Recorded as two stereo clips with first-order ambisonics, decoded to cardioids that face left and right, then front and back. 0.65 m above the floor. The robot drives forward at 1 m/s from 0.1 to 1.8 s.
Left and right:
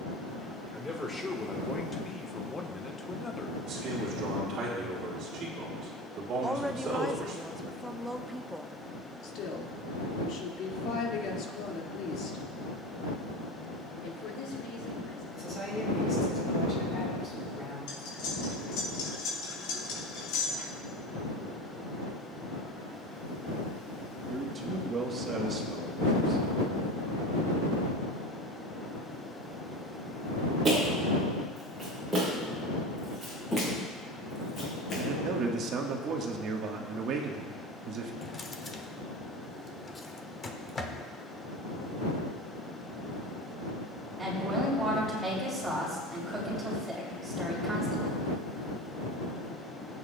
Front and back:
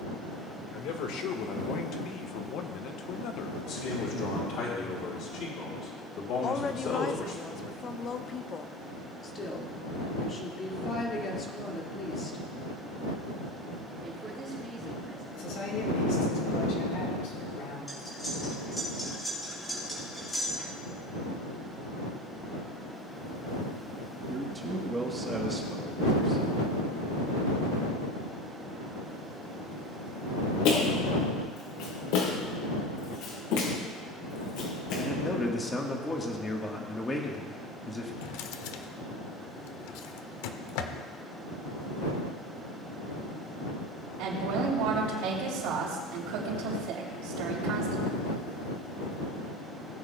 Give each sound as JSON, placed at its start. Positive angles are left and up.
{"t": 0.7, "sound": "a man speaking", "azimuth_deg": 10, "distance_m": 1.9}
{"t": 3.6, "sound": "a man speaking", "azimuth_deg": -35, "distance_m": 2.5}
{"t": 6.4, "sound": "a woman speaking", "azimuth_deg": -5, "distance_m": 0.5}
{"t": 9.2, "sound": "a woman speaking", "azimuth_deg": 60, "distance_m": 1.9}
{"t": 14.0, "sound": "a woman speaking", "azimuth_deg": 110, "distance_m": 5.0}
{"t": 15.3, "sound": "a man speaking", "azimuth_deg": 20, "distance_m": 5.0}
{"t": 17.9, "sound": "cutlery clinking", "azimuth_deg": 85, "distance_m": 3.5}
{"t": 24.3, "sound": "a man speaking", "azimuth_deg": -125, "distance_m": 1.1}
{"t": 30.6, "sound": "footsteps", "azimuth_deg": -15, "distance_m": 5.0}
{"t": 35.0, "sound": "a man speaking", "azimuth_deg": -75, "distance_m": 1.2}
{"t": 38.2, "sound": "a drawer", "azimuth_deg": 15, "distance_m": 0.8}
{"t": 44.2, "sound": "a woman speaking", "azimuth_deg": -165, "distance_m": 3.0}